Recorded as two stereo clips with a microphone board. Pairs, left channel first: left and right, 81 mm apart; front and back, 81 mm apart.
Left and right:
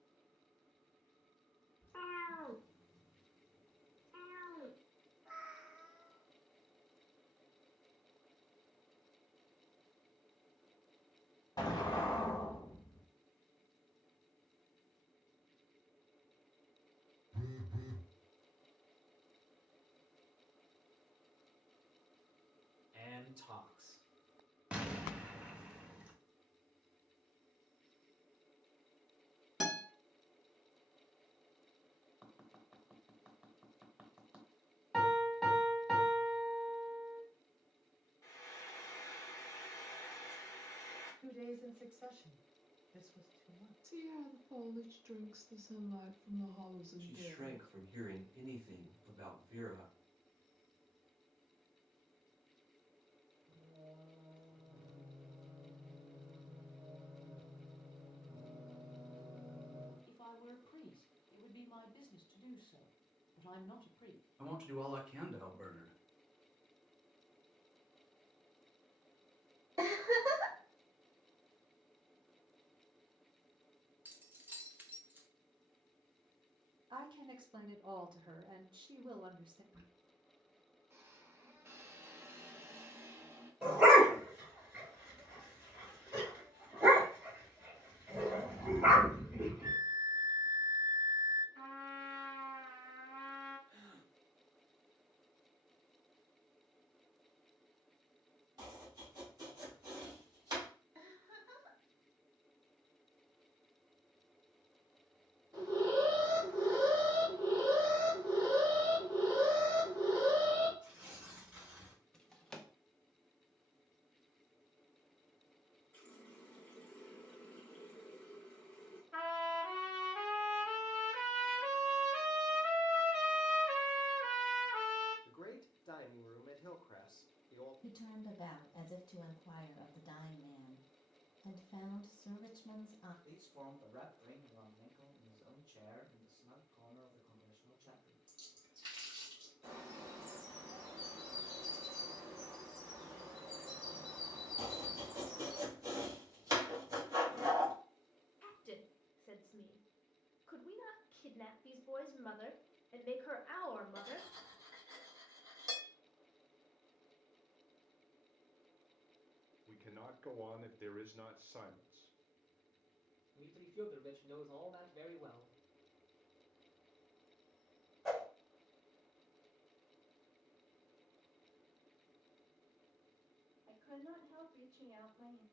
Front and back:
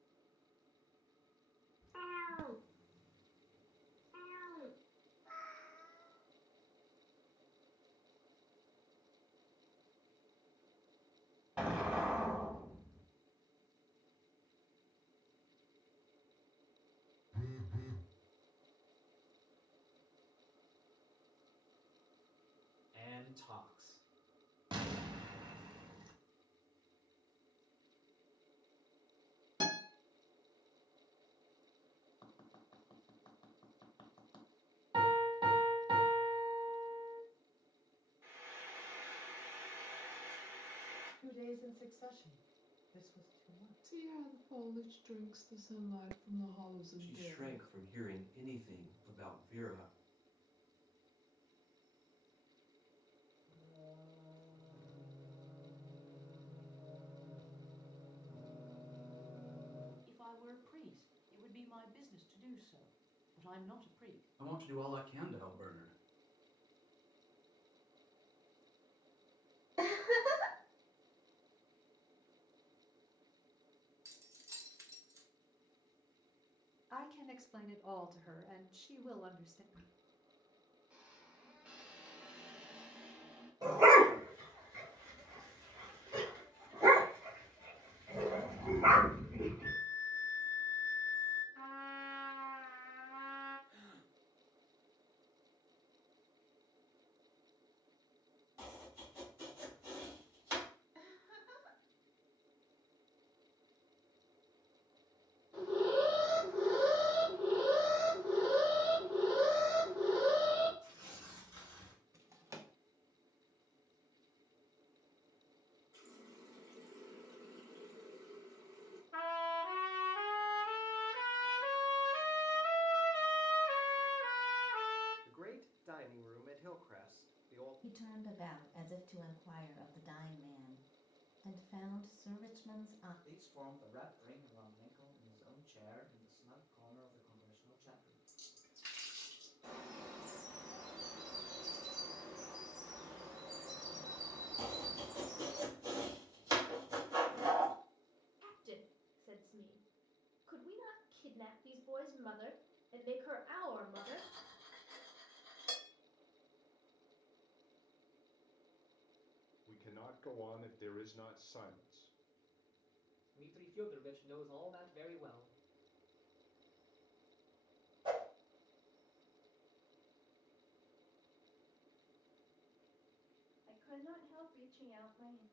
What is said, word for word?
And talks. Two days in succession. This was too much. See how the foliage drinks the sunlight from the hollows and She shrank from hearing anything about Vera. If I were a priest, it would be my business to do so. But I'm not a priest. I want to do all I can to help Bernard. I can explain it all to her, and she will understand. Dining room at Hillcrest. The old he turned about as if to inquire of the dying man, and found Sir Richmond's eye. These formed a wrapped ring around Lincoln in his own chair in the snug corner of the Congressional Chapel. Captain, said Smee, could we not kidnap these boys' mother and make her our mother? We cannot go on if there is not silence. Dmitri Fyodorovich knows all that very well. I could not help reaching out my hand.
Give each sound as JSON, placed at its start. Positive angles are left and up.
{"t": 1.8, "sound": "a cat meowing", "azimuth_deg": 95, "distance_m": 0.7}
{"t": 5.2, "sound": "a cat meowing", "azimuth_deg": -45, "distance_m": 0.6}
{"t": 11.6, "sound": "an explosion", "azimuth_deg": 110, "distance_m": 1.0}
{"t": 17.3, "sound": "a phone buzzing", "azimuth_deg": -105, "distance_m": 0.7}
{"t": 22.9, "sound": "a man speaking", "azimuth_deg": -160, "distance_m": 1.3}
{"t": 24.7, "sound": "an explosion", "azimuth_deg": -165, "distance_m": 0.5}
{"t": 29.6, "sound": "a guitar", "azimuth_deg": -175, "distance_m": 1.2}
{"t": 32.2, "sound": "tapping", "azimuth_deg": -15, "distance_m": 0.8}
{"t": 34.9, "sound": "a piano", "azimuth_deg": 175, "distance_m": 1.1}
{"t": 38.2, "sound": "frying", "azimuth_deg": 130, "distance_m": 0.8}
{"t": 41.2, "sound": "a woman speaking", "azimuth_deg": -15, "distance_m": 0.8}
{"t": 43.8, "sound": "a woman speaking", "azimuth_deg": -145, "distance_m": 0.9}
{"t": 47.0, "sound": "a man speaking", "azimuth_deg": -130, "distance_m": 2.0}
{"t": 53.5, "sound": "singing", "azimuth_deg": -110, "distance_m": 1.1}
{"t": 60.1, "sound": "a woman speaking", "azimuth_deg": 100, "distance_m": 0.9}
{"t": 64.4, "sound": "a man speaking", "azimuth_deg": -170, "distance_m": 1.0}
{"t": 69.8, "sound": "a giggle", "azimuth_deg": -135, "distance_m": 1.8}
{"t": 74.0, "sound": "keys jangling", "azimuth_deg": -145, "distance_m": 0.7}
{"t": 76.9, "sound": "a woman speaking", "azimuth_deg": -95, "distance_m": 0.8}
{"t": 79.7, "sound": "a squeak", "azimuth_deg": -115, "distance_m": 0.7}
{"t": 83.6, "sound": "a dog barking", "azimuth_deg": -150, "distance_m": 1.8}
{"t": 89.6, "sound": "a flute", "azimuth_deg": -60, "distance_m": 0.5}
{"t": 91.5, "sound": "a trumpet", "azimuth_deg": -115, "distance_m": 2.5}
{"t": 93.7, "sound": "a gasp", "azimuth_deg": -125, "distance_m": 2.5}
{"t": 98.6, "sound": "chopping", "azimuth_deg": -125, "distance_m": 2.5}
{"t": 101.0, "sound": "a giggle", "azimuth_deg": -120, "distance_m": 1.5}
{"t": 105.5, "sound": "an alarm", "azimuth_deg": -120, "distance_m": 2.0}
{"t": 110.8, "sound": "tearing paper", "azimuth_deg": -160, "distance_m": 1.8}
{"t": 112.1, "sound": "a drawer", "azimuth_deg": 165, "distance_m": 0.5}
{"t": 115.9, "sound": "a running tap", "azimuth_deg": 160, "distance_m": 0.8}
{"t": 119.1, "sound": "a trumpet", "azimuth_deg": -165, "distance_m": 1.4}
{"t": 125.2, "sound": "a man speaking", "azimuth_deg": 115, "distance_m": 0.6}
{"t": 127.8, "sound": "a woman speaking", "azimuth_deg": 80, "distance_m": 0.7}
{"t": 133.2, "sound": "a man speaking", "azimuth_deg": -125, "distance_m": 1.4}
{"t": 138.3, "sound": "a splash", "azimuth_deg": -120, "distance_m": 1.7}
{"t": 139.6, "sound": "a bird", "azimuth_deg": -140, "distance_m": 2.0}
{"t": 144.6, "sound": "chopping", "azimuth_deg": -135, "distance_m": 1.1}
{"t": 148.4, "sound": "a woman speaking", "azimuth_deg": 160, "distance_m": 0.8}
{"t": 153.9, "sound": "cutlery clinking", "azimuth_deg": -130, "distance_m": 1.1}
{"t": 159.7, "sound": "a man speaking", "azimuth_deg": -25, "distance_m": 0.7}
{"t": 163.3, "sound": "a man speaking", "azimuth_deg": -115, "distance_m": 1.8}
{"t": 168.1, "sound": "a whoosh", "azimuth_deg": 180, "distance_m": 1.0}
{"t": 173.7, "sound": "a woman speaking", "azimuth_deg": -140, "distance_m": 1.9}